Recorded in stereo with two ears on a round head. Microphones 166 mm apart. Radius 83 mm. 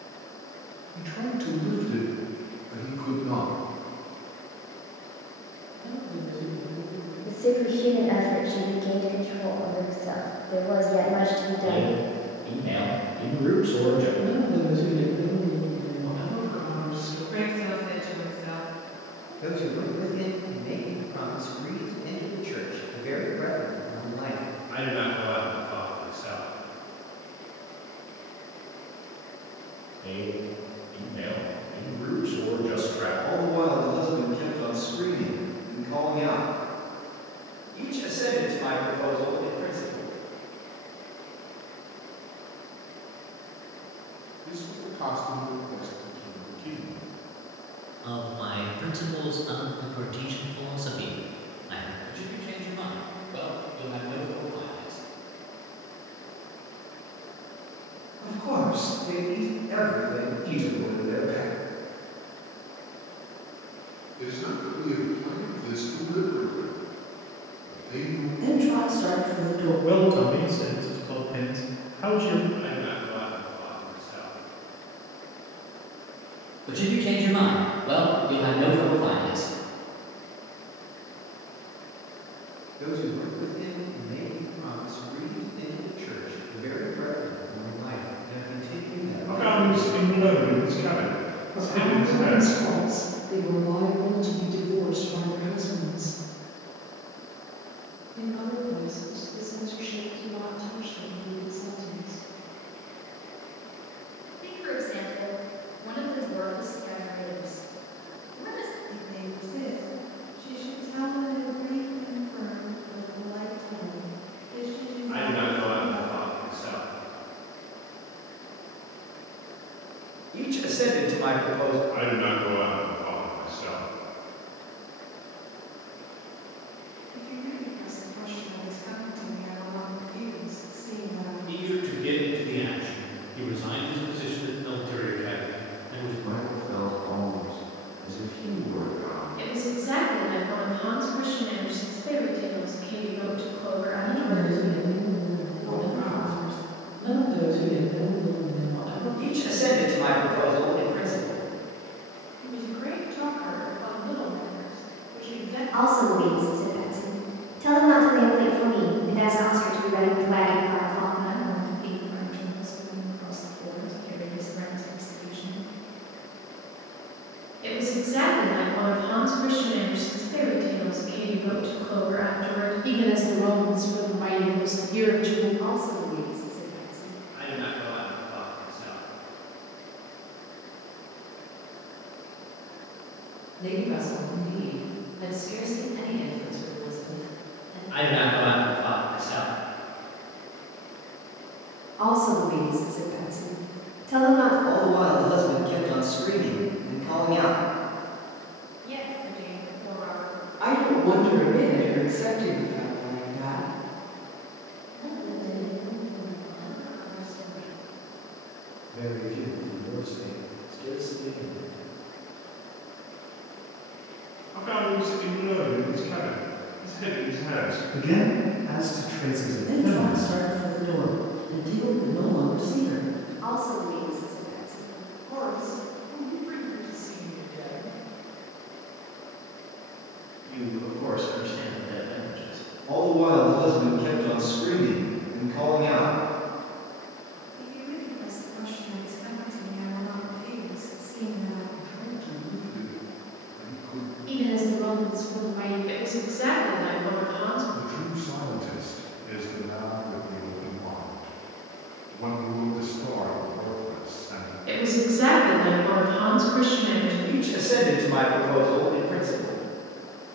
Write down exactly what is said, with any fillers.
He tried to lift it, but he could not. With superhuman effort, she regained control over herself. There was yet much to be done. Email in groups or just... Frank still said to himself, Coach awoke within and making a promise, agreed to enter the church, the very breath of divine life. I do not go out with the Father myself. A email in groups or just track. All the while, the husband kept on screaming and calling out. Each assented to my proposal in principle. This was the costume requested from the king. Of my principles of the Cartesian philosophy, I heard. But should you change your mind, well, you'll have no four pilots. Of course, they eat everything eatable in their pack. It is not that we have planned this deliberately, but they know... Then Trot started for the door. Well, Tommy, said Missus Clubpins, how's your... I do not go out with the Father myself. But should you change your mind, well, you'll have no four pilots. Gotu woke within and making a promise, agreed to enter the church, the very breath of divine life, and continuing that life... I found this in the letter in his cabinet. For Anna Gordon's faults, they were liable to be divorced by their husbands. In other places, the censorship did not touch the completed sentence. Take, for example, one of the dwarfest scatter apes. What is... If they insist, she should tell them in a brief and firm but polite tone that she desires... I do not go out with the Father myself. Each assented to my proposal. I do not go out with the Father myself. If you really press the question of his coming to me, I will not refuse, seeing that I... Eager to get into the action, he resigned his position at the military academy and was... Michael felt almost as if he were a god. It was exactly like one of Hans Christian Andersen's fairy tales, Katie wrote to Clover afterwards. None of those who had known little men will ever prosper. None of those who had known little men will ever... Each assented to my proposal in principle. He was a great talker of little matters, which eventually... Also, Louise, said Patsy, tell them not to land late for me, and ask Oscar to be ready with the wagon at five o'clock. I'm going to feed my journals going across the floor to carry Miss Wren's execution. It was exactly like one of Hans Christian Andersen's fairy tales, Katie wrote to Clover afterward. Even as the Romans for the mighty host, the year of Jubilee. Also, Louise, said Patsy. I do not go out with the Father myself. Lady Russell, indeed, had scarcely any influence with Elizabeth. And I do not go out with the Father myself. Also, Louise, said Patsy. Tell them not to... All the while, the husband kept on screaming and calling out. Yes, said Jane, before Robert. I don't wonder a bit at her accepting a fellow like that. None of them did anything unhurt her story. Very few, for your sake, scarcely anyone. I found this in the letter in his cabinet. His head in his hands. Again, as to traces of feminine... Then Trot started for the door, and Diggle could no longer see her. Also, Louise, said Patsy. Horace, will you bring her to see me again? You, of course, understand what that meant. All the while, the husband kept on screaming and calling out. If you really press the question of his coming to me, I will not refuse, seeing that I... He tried to lift it, but he could... Even as the Romans for the mighty... It was exactly like one of Hans... The true scientist is the man with the open mind. One who will discard the worthless and... It was exactly like one of Hans Christian Andersen. Each assented to my proposal in principle.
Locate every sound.
0.9 s a man speaking: 40° right (ahead or behind), 0.5 m; by 3.5 s 20° right (ahead or behind), 1.5 m
5.8 s a woman speaking: 65° right (ahead or behind), 1.2 m
7.2 s a woman speaking: 20° left (ahead or behind), 0.6 m
11.6 s a man speaking: 40° right (ahead or behind), 1.4 m
14.2 s a woman speaking: 55° right (ahead or behind), 0.9 m
17.3 s a woman speaking: 75° right (ahead or behind), 1.7 m
19.4 s a man speaking: 50° left (ahead or behind), 0.6 m
24.7 s a man speaking: 15° right (ahead or behind), 1.2 m
30.0 s a man speaking: 65° right (ahead or behind), 1.8 m
33.2 s a man speaking: 55° left (ahead or behind), 0.9 m
37.7 s a man speaking: 65° right (ahead or behind), 1.6 m
44.5 s a man speaking: 30° right (ahead or behind), 0.5 m
48.0 s a man speaking: 75° right (ahead or behind), 0.6 m
52.1 s a man speaking: 25° right (ahead or behind), 0.5 m
58.2 s a man speaking: 40° right (ahead or behind), 1.3 m
64.2 s a man speaking: 35° right (ahead or behind), 1.1 m
68.4 s a woman speaking: 55° right (ahead or behind), 1.5 m
69.8 s a man speaking: 15° left (ahead or behind), 0.6 m
72.5 s a man speaking: 20° right (ahead or behind), 1.4 m
76.7 s a man speaking: 20° right (ahead or behind), 0.6 m
82.8 s a man speaking: 60° right (ahead or behind), 0.9 m
89.3 s a man speaking: 25° right (ahead or behind), 1.5 m
91.5 s a woman speaking: 20° right (ahead or behind), 0.6 m
98.2 s a woman speaking: 20° right (ahead or behind), 1.3 m
104.4 s a woman speaking: 55° left (ahead or behind), 0.6 m
108.9 s a woman speaking: 35° right (ahead or behind), 0.6 m
115.1 s a man speaking: 30° right (ahead or behind), 1.3 m
120.3 s a man speaking: 60° right (ahead or behind), 0.6 m
121.9 s a man speaking: 30° right (ahead or behind), 0.7 m
127.1 s a woman speaking: 85° right, 1.2 m
131.5 s a man speaking: 10° right (ahead or behind), 0.6 m
136.2 s a man speaking: 50° right (ahead or behind), 0.9 m
139.4 s a woman speaking: 10° right (ahead or behind), 0.9 m
144.0 s a woman speaking: 50° right (ahead or behind), 1.2 m
145.6 s a man speaking: 10° right (ahead or behind), 0.7 m
147.0 s a woman speaking: 75° right (ahead or behind), 1.5 m
149.2 s a man speaking: 45° right (ahead or behind), 0.8 m
152.4 s a woman speaking: 80° right, 0.8 m
155.7 s a woman speaking: 40° right (ahead or behind), 1.0 m
161.1 s a woman speaking: 85° right, 1.2 m
167.6 s a woman speaking: 40° right (ahead or behind), 1.1 m
172.8 s a woman speaking: 70° right (ahead or behind), 1.1 m
175.6 s a woman speaking: 15° left (ahead or behind), 0.6 m
177.3 s a man speaking: 15° right (ahead or behind), 0.6 m
183.6 s a woman speaking: 55° left (ahead or behind), 1.0 m
187.9 s a man speaking: 35° left (ahead or behind), 0.7 m
192.0 s a woman speaking: 35° right (ahead or behind), 0.9 m
194.7 s a man speaking: 30° left (ahead or behind), 0.6 m
198.8 s a woman speaking: 70° right (ahead or behind), 1.7 m
200.6 s a woman speaking: 20° right (ahead or behind), 1.3 m
204.9 s a woman speaking: 25° left (ahead or behind), 1.0 m
208.9 s a man speaking: 5° right (ahead or behind), 1.1 m
214.5 s a man speaking: 10° left (ahead or behind), 0.9 m
217.9 s a man speaking: 15° right (ahead or behind), 1.5 m
219.7 s a woman speaking: 70° right (ahead or behind), 1.8 m
223.4 s a woman speaking: 5° left (ahead or behind), 0.7 m
225.2 s a woman speaking: 10° right (ahead or behind), 1.3 m
230.4 s a man speaking: 20° right (ahead or behind), 1.4 m
232.9 s a man speaking: 25° right (ahead or behind), 1.1 m
237.6 s a woman speaking: 40° right (ahead or behind), 1.4 m
241.7 s a man speaking: 15° right (ahead or behind), 0.8 m
244.2 s a woman speaking: 40° right (ahead or behind), 0.5 m
245.9 s a woman speaking: 50° left (ahead or behind), 0.7 m
247.7 s a man speaking: 80° right, 1.3 m
254.7 s a woman speaking: 75° right (ahead or behind), 0.9 m
257.2 s a man speaking: 30° right (ahead or behind), 1.2 m